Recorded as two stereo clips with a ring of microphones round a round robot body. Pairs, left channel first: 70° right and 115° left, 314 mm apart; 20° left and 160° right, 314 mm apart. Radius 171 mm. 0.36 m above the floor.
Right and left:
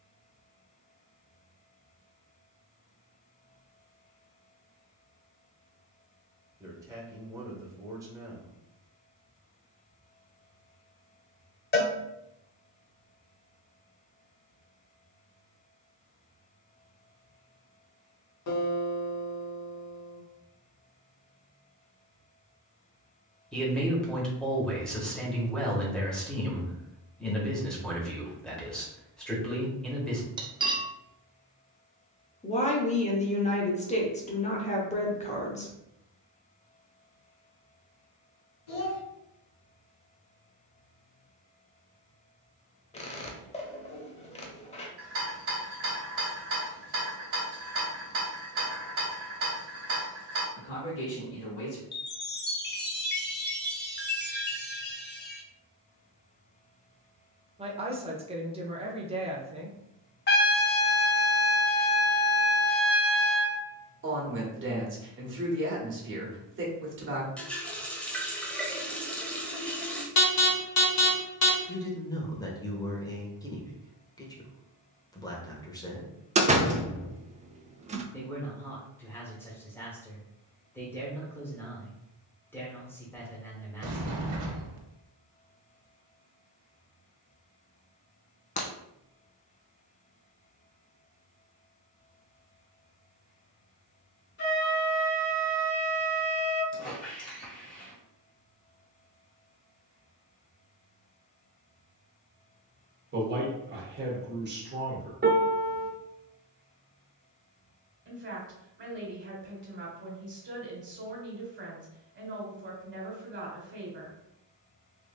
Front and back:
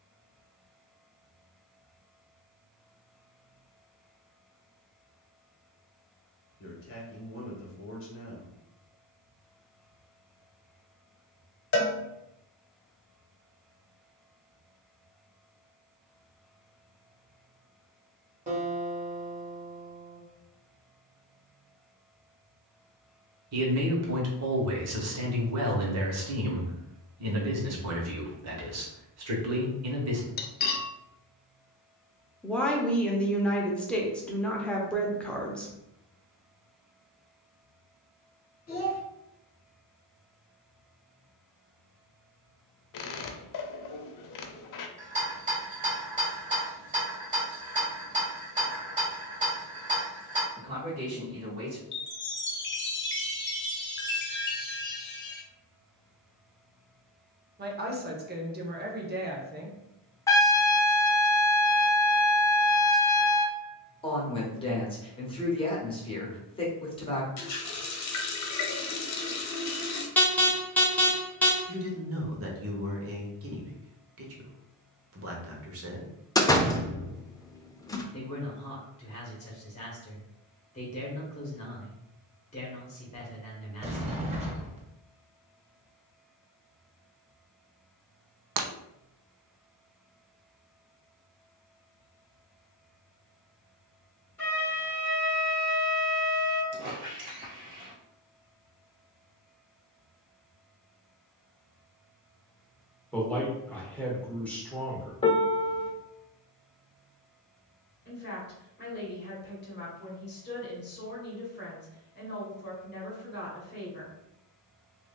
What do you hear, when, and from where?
6.6 s a man speaking: 35° left, 1.0 m
11.7 s a cowbell: 15° right, 1.0 m
18.5 s a guitar: 95° right, 1.4 m
23.5 s a man speaking: 155° right, 1.2 m
30.4 s cutlery clinking: 50° left, 0.5 m
32.4 s a woman speaking: 60° right, 0.9 m
38.7 s a child speaking: 35° right, 1.5 m
42.9 s a squeak: 5° left, 0.6 m
45.0 s a rattle: 140° left, 1.8 m
50.5 s a man speaking: 100° right, 1.8 m
51.9 s a chime: 20° right, 0.8 m
57.6 s a woman speaking: 170° left, 0.9 m
60.3 s a trumpet: 50° right, 0.7 m
64.0 s a woman speaking: 90° left, 1.4 m
67.4 s a running tap: 20° left, 0.9 m
70.2 s an alarm: 60° right, 1.0 m
71.7 s a man speaking: 140° right, 1.0 m
76.3 s a door slam: 85° left, 0.5 m
78.1 s a man speaking: 5° left, 1.3 m
83.8 s a sliding door: 135° left, 1.0 m
88.6 s breaking glass: 135° right, 0.5 m
94.4 s a flute: 60° right, 1.6 m
96.7 s a squeak: 135° right, 1.5 m
103.1 s a man speaking: 105° left, 1.0 m
105.2 s a piano: 80° left, 1.3 m
108.0 s a woman speaking: 70° left, 1.6 m